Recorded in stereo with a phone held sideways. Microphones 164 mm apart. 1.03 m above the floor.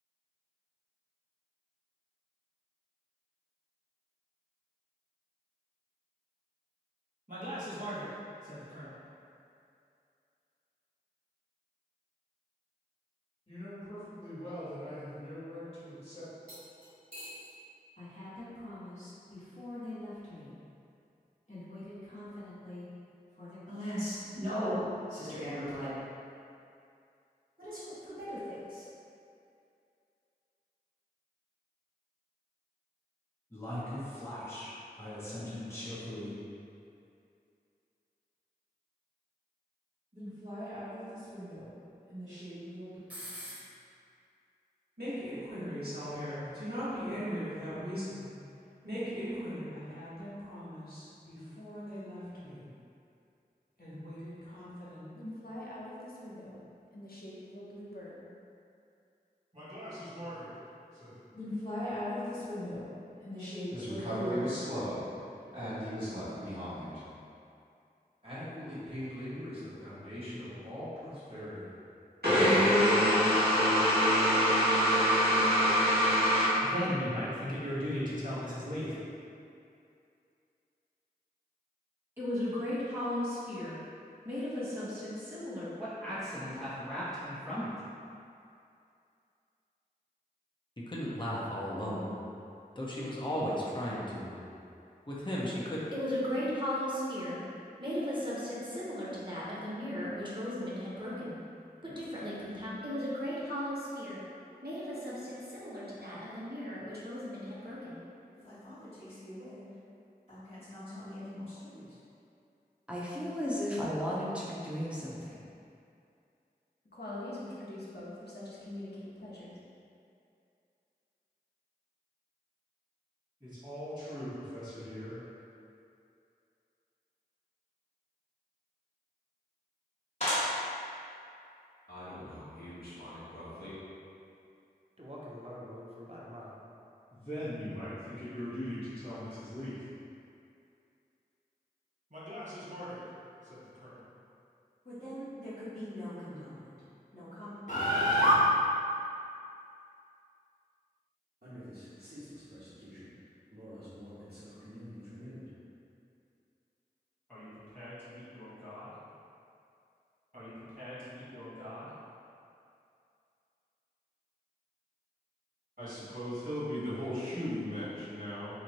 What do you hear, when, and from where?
7.3 s a man speaking: 55° right (ahead or behind), 1.5 m
13.5 s a man speaking: 35° left (ahead or behind), 1.6 m
16.5 s cutlery clinking: 50° right (ahead or behind), 1.8 m
18.0 s a woman speaking: 45° left (ahead or behind), 1.7 m
23.7 s a man speaking: 40° right (ahead or behind), 1.9 m
27.6 s a woman speaking: 60° right (ahead or behind), 1.4 m
33.5 s a man speaking: 15° left (ahead or behind), 1.1 m
40.1 s a woman speaking: 45° right (ahead or behind), 1.9 m
43.1 s a hiss: 10° right (ahead or behind), 0.6 m
45.0 s a woman speaking: 75° right (ahead or behind), 1.2 m
49.7 s a woman speaking: 70° left (ahead or behind), 1.2 m
55.1 s a woman speaking: 65° left (ahead or behind), 0.6 m
59.5 s a man speaking: 40° right (ahead or behind), 1.9 m
61.3 s a woman speaking: 40° left (ahead or behind), 1.8 m
63.7 s a man speaking: 40° right (ahead or behind), 1.9 m
68.2 s a man speaking: 35° right (ahead or behind), 1.3 m
72.2 s a blender: 80° right, 1.3 m
76.6 s a man speaking: 55° right (ahead or behind), 1.0 m
82.2 s a woman speaking: 15° right (ahead or behind), 1.6 m
85.8 s a man speaking: centre (ahead or behind), 1.0 m
90.8 s a man speaking: 30° left (ahead or behind), 0.6 m
95.9 s a woman speaking: 30° right (ahead or behind), 0.7 m
102.8 s a woman speaking: 75° right (ahead or behind), 0.9 m
108.3 s a man speaking: 35° left (ahead or behind), 1.5 m
112.9 s a woman speaking: 5° right (ahead or behind), 0.5 m
116.8 s a woman speaking: 85° left, 0.8 m
123.4 s a man speaking: 25° right (ahead or behind), 1.7 m
130.2 s a clap: 45° left (ahead or behind), 1.5 m
131.9 s a man speaking: 70° left (ahead or behind), 1.1 m
135.0 s a man speaking: 40° right (ahead or behind), 0.5 m
137.1 s a man speaking: 35° left (ahead or behind), 1.1 m
142.1 s a man speaking: 50° right (ahead or behind), 0.8 m
144.8 s a woman speaking: 45° left (ahead or behind), 0.9 m
147.7 s a bird: 45° left (ahead or behind), 0.8 m
151.4 s a man speaking: 70° right (ahead or behind), 1.0 m
157.3 s a man speaking: 10° left (ahead or behind), 1.6 m
160.3 s a man speaking: 55° right (ahead or behind), 1.4 m
165.8 s a man speaking: 60° right (ahead or behind), 1.4 m